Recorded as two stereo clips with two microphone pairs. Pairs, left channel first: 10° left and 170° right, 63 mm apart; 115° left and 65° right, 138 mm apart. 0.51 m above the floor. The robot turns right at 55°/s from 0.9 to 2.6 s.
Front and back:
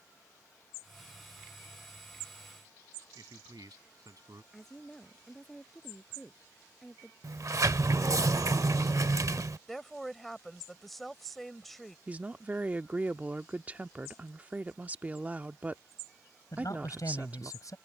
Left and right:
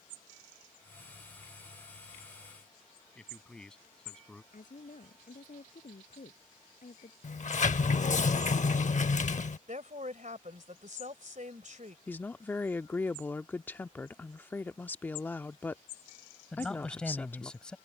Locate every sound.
3.1 s a man speaking: 155° right
4.5 s a woman speaking: 95° left
7.2 s a sliding door: 150° left
9.7 s a woman speaking: 80° right
12.1 s a woman speaking: 175° right
16.5 s a man speaking: 30° left